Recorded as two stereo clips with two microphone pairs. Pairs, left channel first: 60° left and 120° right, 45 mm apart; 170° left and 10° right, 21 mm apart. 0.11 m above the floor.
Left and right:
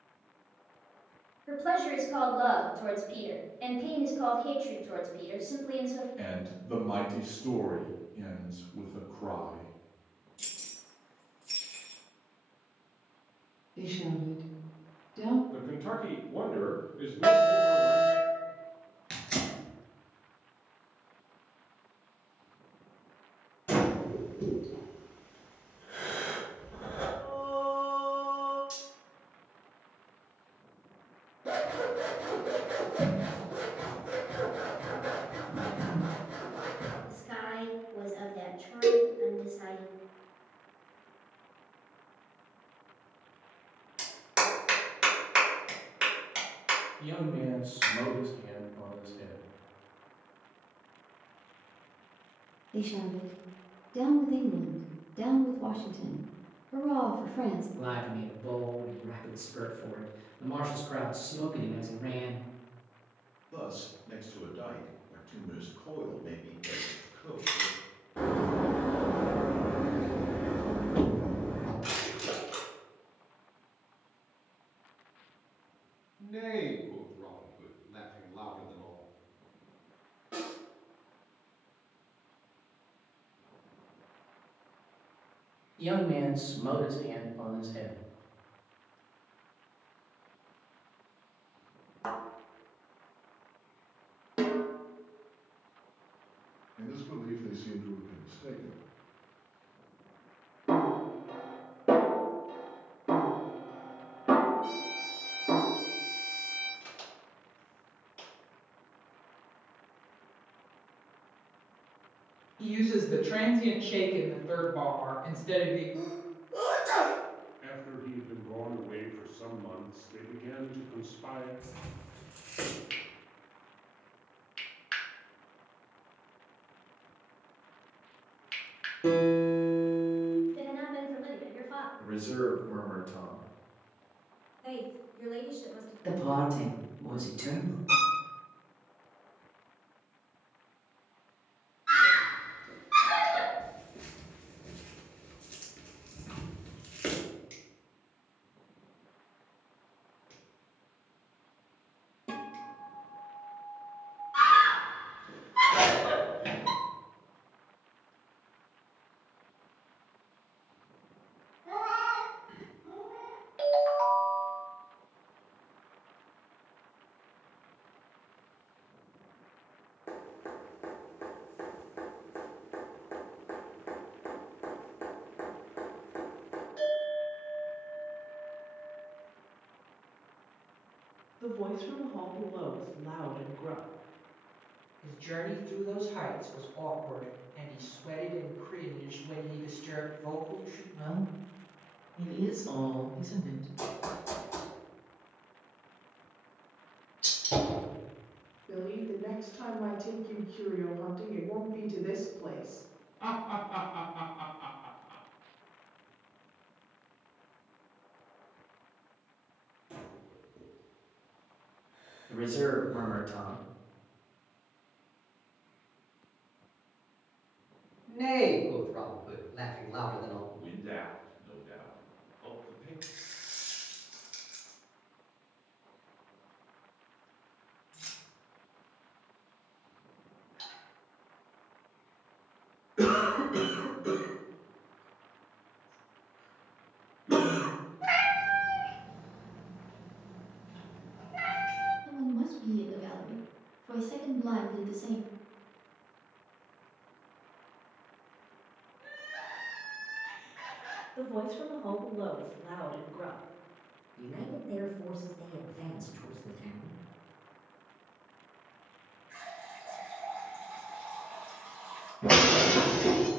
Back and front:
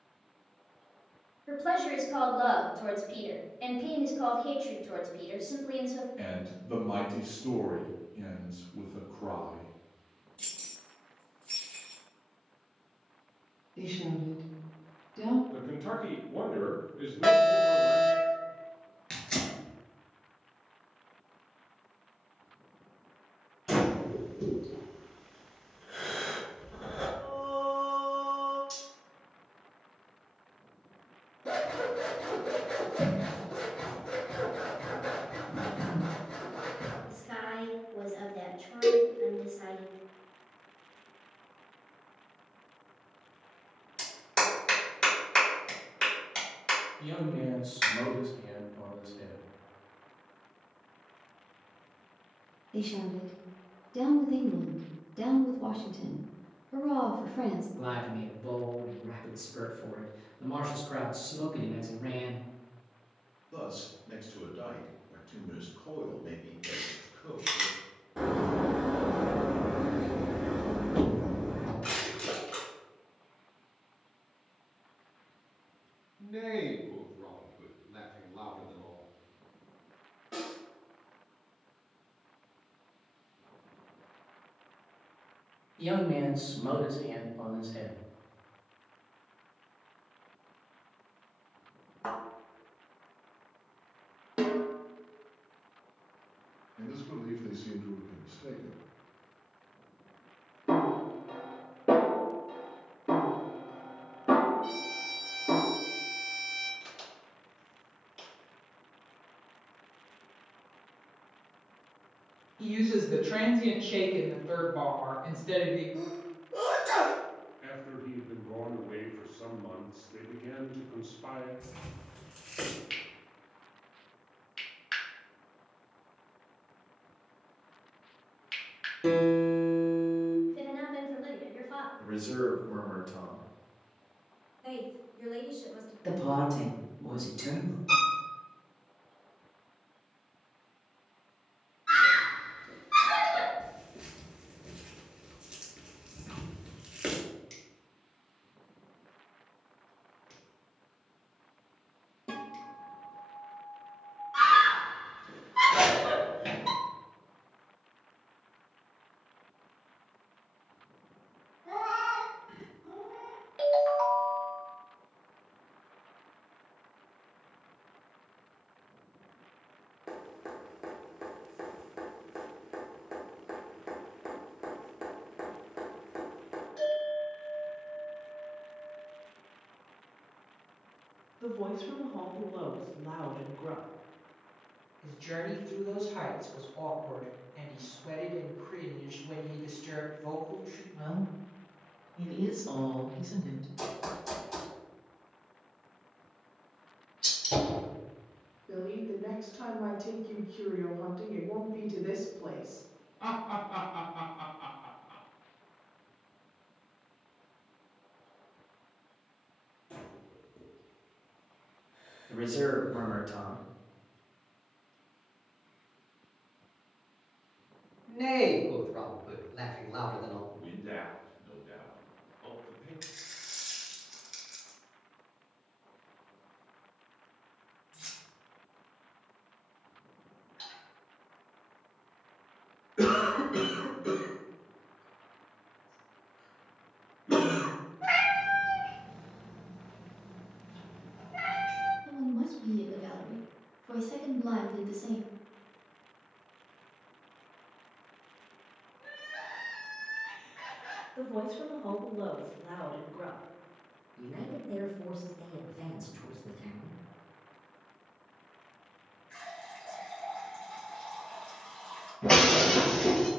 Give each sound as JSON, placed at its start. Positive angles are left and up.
{"t": 1.5, "sound": "a woman speaking", "azimuth_deg": 155, "distance_m": 1.8}
{"t": 6.2, "sound": "a man speaking", "azimuth_deg": 145, "distance_m": 1.4}
{"t": 10.4, "sound": "keys jangling", "azimuth_deg": 150, "distance_m": 2.0}
{"t": 13.8, "sound": "a woman speaking", "azimuth_deg": 160, "distance_m": 1.7}
{"t": 15.5, "sound": "a man speaking", "azimuth_deg": 105, "distance_m": 1.1}
{"t": 17.2, "sound": "an alarm", "azimuth_deg": -130, "distance_m": 0.9}
{"t": 19.1, "sound": "tearing paper", "azimuth_deg": 125, "distance_m": 0.7}
{"t": 23.7, "sound": "breathing", "azimuth_deg": 85, "distance_m": 1.6}
{"t": 27.2, "sound": "singing", "azimuth_deg": 55, "distance_m": 1.2}
{"t": 28.7, "sound": "cutlery clinking", "azimuth_deg": -150, "distance_m": 0.8}
{"t": 31.4, "sound": "scissors", "azimuth_deg": -175, "distance_m": 0.8}
{"t": 37.1, "sound": "a woman speaking", "azimuth_deg": -55, "distance_m": 1.4}
{"t": 38.8, "sound": "a cowbell", "azimuth_deg": -75, "distance_m": 1.2}
{"t": 44.0, "sound": "a clap", "azimuth_deg": 175, "distance_m": 1.4}
{"t": 47.0, "sound": "a man speaking", "azimuth_deg": 90, "distance_m": 1.9}
{"t": 52.7, "sound": "a woman speaking", "azimuth_deg": 70, "distance_m": 1.6}
{"t": 57.8, "sound": "a man speaking", "azimuth_deg": 100, "distance_m": 1.6}
{"t": 63.5, "sound": "a man speaking", "azimuth_deg": 125, "distance_m": 1.8}
{"t": 66.6, "sound": "chewing", "azimuth_deg": 20, "distance_m": 0.8}
{"t": 68.2, "sound": "a door slam", "azimuth_deg": 40, "distance_m": 0.9}
{"t": 71.8, "sound": "crushing", "azimuth_deg": 145, "distance_m": 1.5}
{"t": 76.2, "sound": "a man speaking", "azimuth_deg": 10, "distance_m": 1.3}
{"t": 80.3, "sound": "a snare drum", "azimuth_deg": -115, "distance_m": 1.3}
{"t": 85.8, "sound": "a man speaking", "azimuth_deg": 125, "distance_m": 1.6}
{"t": 92.0, "sound": "a thud", "azimuth_deg": 150, "distance_m": 1.7}
{"t": 94.4, "sound": "a snare drum", "azimuth_deg": -55, "distance_m": 0.6}
{"t": 96.8, "sound": "a man speaking", "azimuth_deg": -100, "distance_m": 1.2}
{"t": 100.7, "sound": "a snare drum", "azimuth_deg": 160, "distance_m": 1.9}
{"t": 104.6, "sound": "a violin", "azimuth_deg": -35, "distance_m": 1.6}
{"t": 106.8, "sound": "a crack", "azimuth_deg": 70, "distance_m": 1.9}
{"t": 112.6, "sound": "a woman speaking", "azimuth_deg": 20, "distance_m": 1.2}
{"t": 115.9, "sound": "a sneeze", "azimuth_deg": 145, "distance_m": 1.7}
{"t": 117.6, "sound": "a man speaking", "azimuth_deg": 145, "distance_m": 1.5}
{"t": 121.6, "sound": "tearing paper", "azimuth_deg": 95, "distance_m": 1.5}
{"t": 122.9, "sound": "cutlery clinking", "azimuth_deg": 115, "distance_m": 0.6}
{"t": 129.0, "sound": "a guitar", "azimuth_deg": 70, "distance_m": 0.9}
{"t": 130.5, "sound": "a woman speaking", "azimuth_deg": -135, "distance_m": 1.5}
{"t": 132.0, "sound": "a man speaking", "azimuth_deg": 100, "distance_m": 1.9}
{"t": 134.6, "sound": "a woman speaking", "azimuth_deg": -50, "distance_m": 1.2}
{"t": 136.0, "sound": "a woman speaking", "azimuth_deg": -95, "distance_m": 1.5}
{"t": 137.9, "sound": "a violin", "azimuth_deg": -125, "distance_m": 1.0}
{"t": 141.9, "sound": "a scream", "azimuth_deg": 135, "distance_m": 1.6}
{"t": 143.6, "sound": "tearing paper", "azimuth_deg": 10, "distance_m": 0.6}
{"t": 147.5, "sound": "a finger snap", "azimuth_deg": -125, "distance_m": 1.2}
{"t": 152.3, "sound": "a guitar", "azimuth_deg": 125, "distance_m": 0.6}
{"t": 154.3, "sound": "a scream", "azimuth_deg": 50, "distance_m": 1.2}
{"t": 155.7, "sound": "chopping", "azimuth_deg": -65, "distance_m": 0.6}
{"t": 161.7, "sound": "a cat meowing", "azimuth_deg": -85, "distance_m": 0.9}
{"t": 163.6, "sound": "a ringtone", "azimuth_deg": -70, "distance_m": 0.7}
{"t": 170.1, "sound": "dripping", "azimuth_deg": 55, "distance_m": 0.7}
{"t": 176.8, "sound": "a bell", "azimuth_deg": 100, "distance_m": 1.4}
{"t": 181.4, "sound": "a woman speaking", "azimuth_deg": 165, "distance_m": 1.7}
{"t": 185.0, "sound": "a woman speaking", "azimuth_deg": 80, "distance_m": 1.7}
{"t": 190.9, "sound": "a woman speaking", "azimuth_deg": 105, "distance_m": 1.8}
{"t": 193.8, "sound": "running footsteps", "azimuth_deg": 80, "distance_m": 1.3}
{"t": 197.2, "sound": "a gunshot", "azimuth_deg": 105, "distance_m": 1.6}
{"t": 198.7, "sound": "a woman speaking", "azimuth_deg": 15, "distance_m": 1.1}
{"t": 203.2, "sound": "laughter", "azimuth_deg": 115, "distance_m": 1.9}
{"t": 209.9, "sound": "breathing", "azimuth_deg": 175, "distance_m": 0.8}
{"t": 212.3, "sound": "a man speaking", "azimuth_deg": 80, "distance_m": 1.3}
{"t": 218.1, "sound": "a man speaking", "azimuth_deg": 110, "distance_m": 1.8}
{"t": 220.5, "sound": "a man speaking", "azimuth_deg": 160, "distance_m": 1.3}
{"t": 223.0, "sound": "a dropped coin", "azimuth_deg": -95, "distance_m": 0.5}
{"t": 227.9, "sound": "keys jangling", "azimuth_deg": 5, "distance_m": 1.3}
{"t": 230.6, "sound": "a splash", "azimuth_deg": 140, "distance_m": 1.5}
{"t": 233.0, "sound": "a cough", "azimuth_deg": 150, "distance_m": 1.2}
{"t": 238.0, "sound": "a cat meowing", "azimuth_deg": 160, "distance_m": 1.5}
{"t": 242.1, "sound": "a woman speaking", "azimuth_deg": 160, "distance_m": 1.9}
{"t": 249.0, "sound": "crying", "azimuth_deg": 165, "distance_m": 0.9}
{"t": 251.2, "sound": "a woman speaking", "azimuth_deg": 75, "distance_m": 1.5}
{"t": 254.2, "sound": "a man speaking", "azimuth_deg": 10, "distance_m": 1.5}
{"t": 259.3, "sound": "a running tap", "azimuth_deg": -175, "distance_m": 1.3}
{"t": 262.2, "sound": "breaking glass", "azimuth_deg": 120, "distance_m": 0.8}